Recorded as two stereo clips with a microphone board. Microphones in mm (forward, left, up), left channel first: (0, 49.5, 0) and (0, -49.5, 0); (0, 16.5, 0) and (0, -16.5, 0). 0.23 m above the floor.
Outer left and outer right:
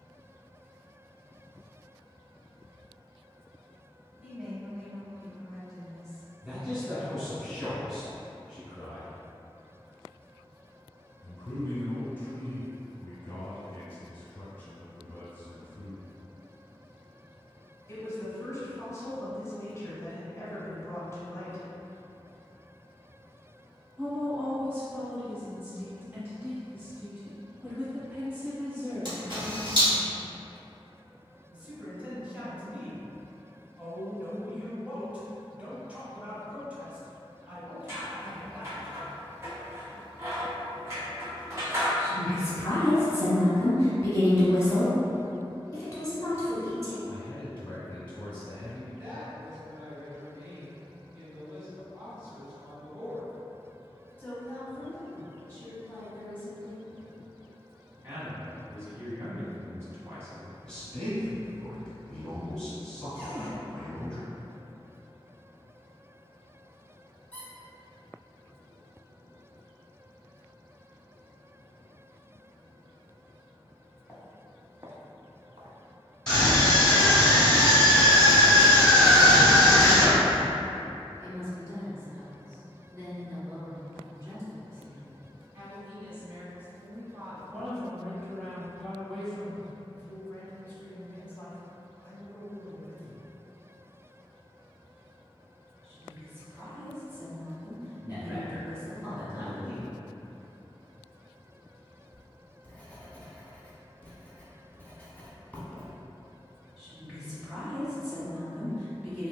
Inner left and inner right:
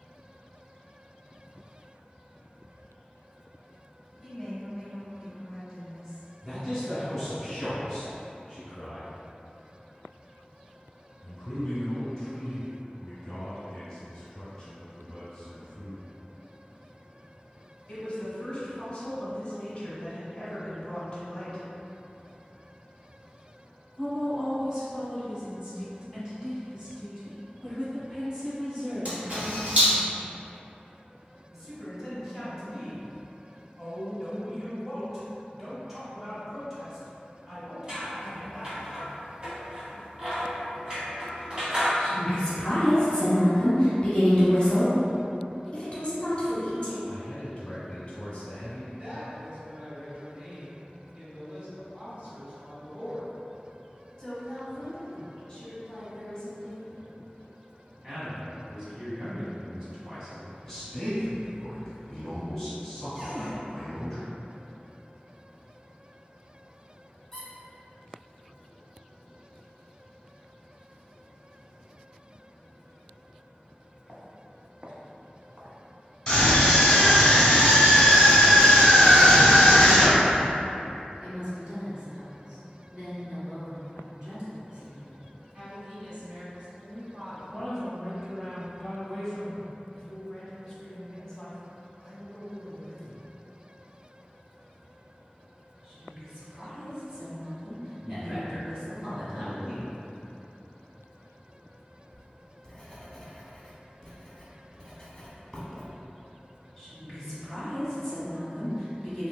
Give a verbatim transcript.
That is the house of shops, she cried. Including an old tree, we guard against the destruction of the birds and food. It was the first fossil of this nature that had ever been brought to light. Homo always followed his instinct and did his duty, but with a pensive reserve. The superintendent shouted to me, "Oh, no, you won't. Don't talk about protest. I won't." I'm surprised, said Malcolm, beginning to whistle. If it was not for eating. I headed directly towards the heavy. That is when I read your name in the list of officers on the board. Don't Malcolm, she replied very simply. Anna was a year younger than Mister Twice. Stay in New York. We almost suffered my order.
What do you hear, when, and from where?
4.2 s a woman speaking: 10° right (ahead or behind), 1.1 m; by 6.3 s 5° left (ahead or behind), 1.2 m
6.4 s a man speaking: 5° right (ahead or behind), 1.1 m
11.2 s a man speaking: 25° left (ahead or behind), 1.1 m
17.9 s a woman speaking: 30° left (ahead or behind), 1.0 m
24.0 s a woman speaking: 25° right (ahead or behind), 1.6 m
29.1 s a camera shutter: 45° right (ahead or behind), 1.7 m
31.5 s a woman speaking: 15° right (ahead or behind), 1.0 m
37.9 s scissors: 30° right (ahead or behind), 1.5 m
42.0 s a woman speaking: 30° left (ahead or behind), 1.0 m
45.7 s a woman speaking: 20° left (ahead or behind), 1.1 m
47.1 s a man speaking: 15° left (ahead or behind), 1.0 m
49.0 s a woman speaking: 40° right (ahead or behind), 2.0 m
54.2 s a woman speaking: 20° left (ahead or behind), 1.1 m
58.0 s a man speaking: 25° right (ahead or behind), 1.2 m
60.6 s a man speaking: 10° left (ahead or behind), 1.3 m
63.1 s a cupboard door: 30° right (ahead or behind), 0.9 m
67.3 s a squeak: 10° left (ahead or behind), 1.6 m
74.1 s footsteps: 10° left (ahead or behind), 1.2 m; by 75.8 s 65° right (ahead or behind), 1.2 m
76.3 s a scream: 10° left (ahead or behind), 1.1 m
81.2 s a woman speaking: 30° right (ahead or behind), 1.8 m
85.5 s a woman speaking: 30° right (ahead or behind), 1.2 m
87.5 s a woman speaking: 5° left (ahead or behind), 1.1 m
89.9 s a man speaking: 20° left (ahead or behind), 1.0 m
95.8 s a woman speaking: 25° right (ahead or behind), 1.5 m
98.0 s a man speaking: 15° right (ahead or behind), 1.9 m
102.1 s writing: 15° left (ahead or behind), 0.7 m
106.8 s a woman speaking: 5° right (ahead or behind), 1.6 m